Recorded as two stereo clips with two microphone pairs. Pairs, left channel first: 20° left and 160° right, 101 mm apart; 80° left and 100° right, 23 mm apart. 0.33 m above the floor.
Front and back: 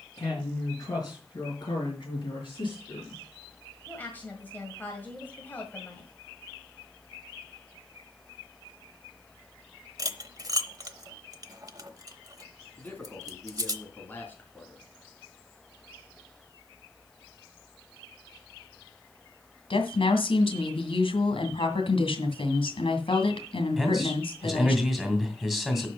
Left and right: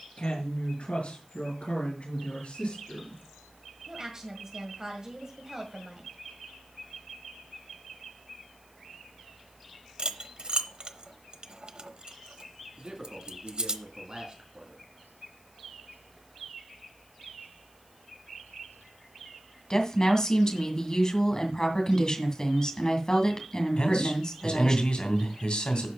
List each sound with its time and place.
0.2 s a woman speaking: 70° left, 5.5 m; by 3.2 s 55° left, 6.5 m
3.9 s a woman speaking: 50° right, 1.9 m
10.0 s cutlery clinking: 125° right, 0.8 m
12.8 s a man speaking: 50° right, 3.5 m
19.7 s a woman speaking: 25° left, 2 m
23.8 s a man speaking: 110° left, 2.5 m